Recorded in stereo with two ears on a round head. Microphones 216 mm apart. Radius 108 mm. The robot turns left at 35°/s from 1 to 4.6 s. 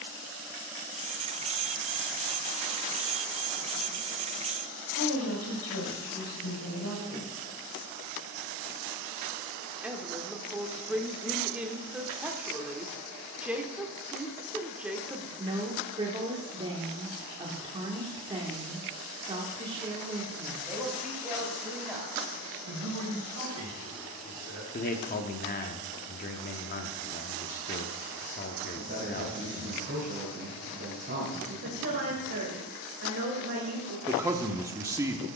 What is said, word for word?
Evelyn, of course, brings him in perpetually. Jacob thinks of Jacob. No frivolous dame of tarnished fame sought to share with him. They will speak Elfrina. Who are you talking to? He said. So they had told me that during many months ago, he was still solitary. That you be socializing, then Tom. Until I serve, I know that my youth. The cousins received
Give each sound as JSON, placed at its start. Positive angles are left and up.
{"t": 5.0, "sound": "a woman speaking", "side_deg": 65, "distance_m": 3.0}
{"t": 9.8, "sound": "a woman speaking", "side_deg": -5, "distance_m": 1.0}
{"t": 15.4, "sound": "a woman speaking", "side_deg": -20, "distance_m": 1.2}
{"t": 20.7, "sound": "a man speaking", "side_deg": -10, "distance_m": 2.5}
{"t": 22.7, "sound": "a man speaking", "side_deg": -70, "distance_m": 3.0}
{"t": 24.7, "sound": "a man speaking", "side_deg": 35, "distance_m": 0.8}
{"t": 28.8, "sound": "a man speaking", "side_deg": -40, "distance_m": 3.0}
{"t": 31.6, "sound": "a woman speaking", "side_deg": -50, "distance_m": 2.0}
{"t": 34.1, "sound": "a man speaking", "side_deg": -10, "distance_m": 0.8}